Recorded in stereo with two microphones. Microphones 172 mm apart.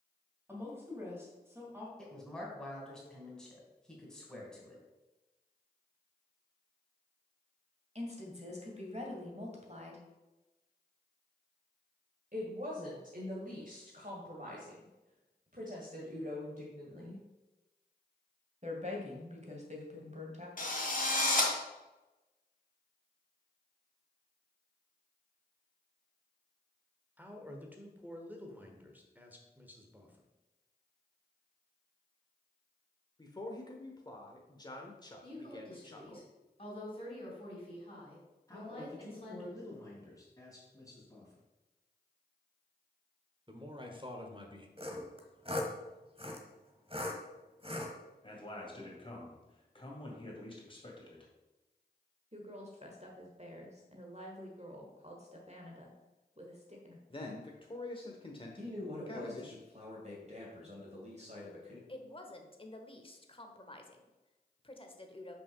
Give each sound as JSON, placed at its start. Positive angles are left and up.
{"t": 0.5, "sound": "a woman speaking", "side_deg": -10, "distance_m": 2.5}
{"t": 2.0, "sound": "a woman speaking", "side_deg": 5, "distance_m": 3.0}
{"t": 8.0, "sound": "a woman speaking", "side_deg": -40, "distance_m": 2.0}
{"t": 12.3, "sound": "a woman speaking", "side_deg": -50, "distance_m": 1.4}
{"t": 18.6, "sound": "a woman speaking", "side_deg": -40, "distance_m": 2.0}
{"t": 20.6, "sound": "a drill", "side_deg": 50, "distance_m": 1.6}
{"t": 27.2, "sound": "a man speaking", "side_deg": -10, "distance_m": 1.2}
{"t": 33.2, "sound": "a man speaking", "side_deg": 25, "distance_m": 0.8}
{"t": 35.2, "sound": "a woman speaking", "side_deg": 35, "distance_m": 3.0}
{"t": 38.5, "sound": "a man speaking", "side_deg": 20, "distance_m": 2.5}
{"t": 43.5, "sound": "a man speaking", "side_deg": -30, "distance_m": 1.1}
{"t": 44.8, "sound": "sawing", "side_deg": -35, "distance_m": 1.2}
{"t": 48.2, "sound": "a man speaking", "side_deg": 30, "distance_m": 2.5}
{"t": 52.3, "sound": "a woman speaking", "side_deg": -40, "distance_m": 1.1}
{"t": 57.1, "sound": "a man speaking", "side_deg": 30, "distance_m": 0.9}
{"t": 58.6, "sound": "a man speaking", "side_deg": -40, "distance_m": 2.5}
{"t": 61.9, "sound": "a woman speaking", "side_deg": 30, "distance_m": 1.0}